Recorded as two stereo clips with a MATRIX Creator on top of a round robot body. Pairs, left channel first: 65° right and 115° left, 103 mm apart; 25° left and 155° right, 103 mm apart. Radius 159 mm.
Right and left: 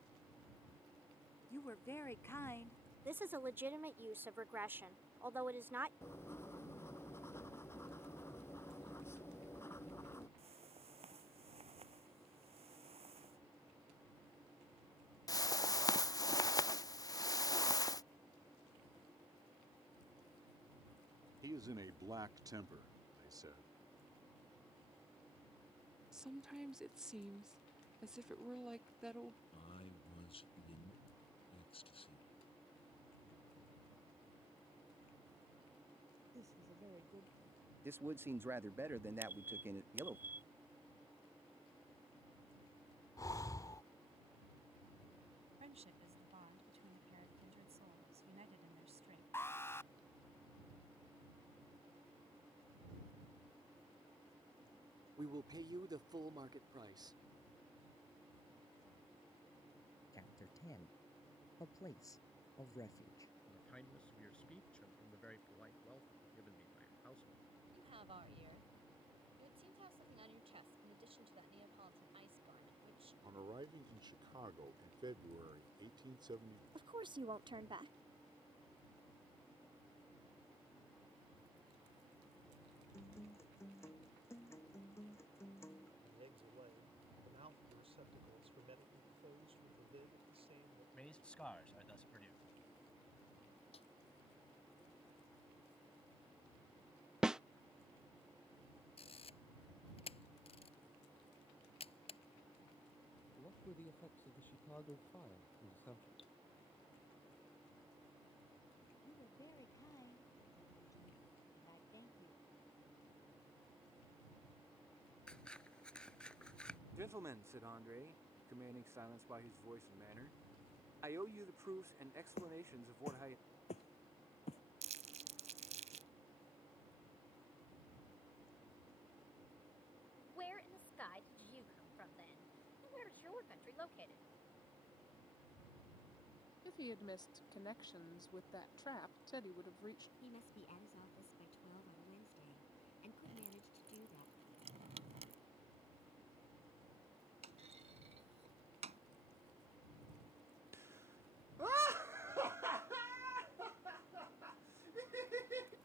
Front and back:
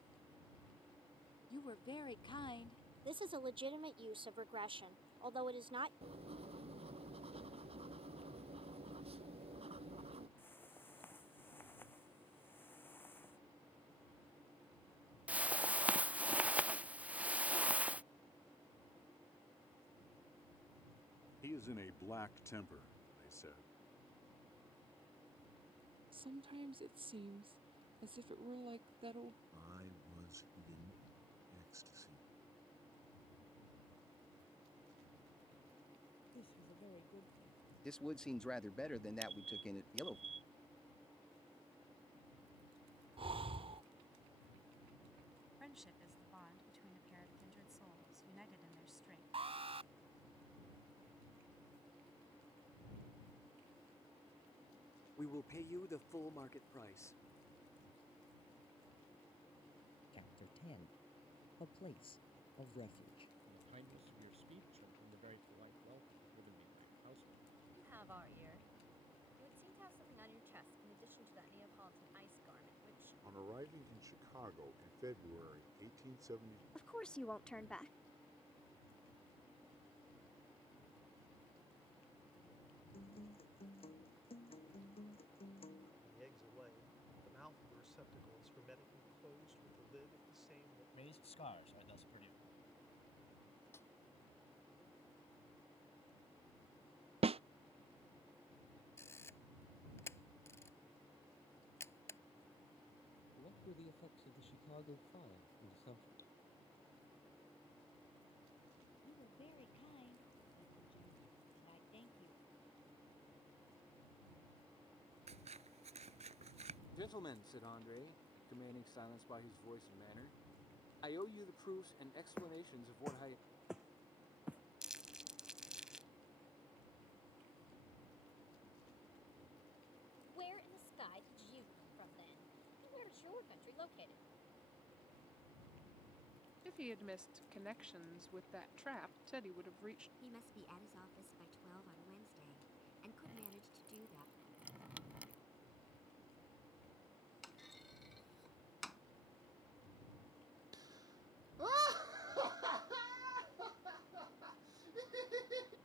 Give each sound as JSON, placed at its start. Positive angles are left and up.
{"t": 1.5, "sound": "a woman speaking", "azimuth_deg": -5}
{"t": 3.0, "sound": "a woman speaking", "azimuth_deg": 180}
{"t": 6.0, "sound": "writing", "azimuth_deg": -135}
{"t": 10.4, "sound": "a whoosh", "azimuth_deg": 95}
{"t": 15.3, "sound": "a whoosh", "azimuth_deg": -90}
{"t": 21.4, "sound": "a man speaking", "azimuth_deg": 75}
{"t": 26.1, "sound": "a woman speaking", "azimuth_deg": -165}
{"t": 29.5, "sound": "a man speaking", "azimuth_deg": -95}
{"t": 36.3, "sound": "a woman speaking", "azimuth_deg": 55}
{"t": 37.8, "sound": "a man speaking", "azimuth_deg": 95}
{"t": 39.2, "sound": "a squeak", "azimuth_deg": -175}
{"t": 43.2, "sound": "breathing", "azimuth_deg": -125}
{"t": 45.6, "sound": "a woman speaking", "azimuth_deg": 115}
{"t": 49.3, "sound": "an alarm", "azimuth_deg": -135}
{"t": 55.2, "sound": "a man speaking", "azimuth_deg": 80}
{"t": 60.1, "sound": "a man speaking", "azimuth_deg": -10}
{"t": 63.5, "sound": "a man speaking", "azimuth_deg": -145}
{"t": 67.7, "sound": "a woman speaking", "azimuth_deg": 135}
{"t": 73.2, "sound": "a man speaking", "azimuth_deg": 150}
{"t": 76.8, "sound": "a woman speaking", "azimuth_deg": 105}
{"t": 82.9, "sound": "a guitar", "azimuth_deg": 0}
{"t": 86.0, "sound": "a man speaking", "azimuth_deg": 115}
{"t": 90.9, "sound": "a man speaking", "azimuth_deg": 15}
{"t": 93.7, "sound": "a snare drum", "azimuth_deg": -45}
{"t": 97.2, "sound": "a snare drum", "azimuth_deg": -165}
{"t": 99.0, "sound": "a camera shutter", "azimuth_deg": -45}
{"t": 103.4, "sound": "a man speaking", "azimuth_deg": 5}
{"t": 106.2, "sound": "dripping", "azimuth_deg": -40}
{"t": 109.0, "sound": "a woman speaking", "azimuth_deg": -10}
{"t": 115.3, "sound": "scissors", "azimuth_deg": -150}
{"t": 117.0, "sound": "a man speaking", "azimuth_deg": 55}
{"t": 122.4, "sound": "footsteps", "azimuth_deg": -55}
{"t": 124.8, "sound": "crumpling", "azimuth_deg": 120}
{"t": 130.2, "sound": "a woman speaking", "azimuth_deg": 5}
{"t": 136.7, "sound": "a woman speaking", "azimuth_deg": -80}
{"t": 140.2, "sound": "a woman speaking", "azimuth_deg": -65}
{"t": 143.2, "sound": "dripping", "azimuth_deg": 125}
{"t": 147.4, "sound": "a clunk", "azimuth_deg": 115}
{"t": 150.7, "sound": "laughter", "azimuth_deg": 170}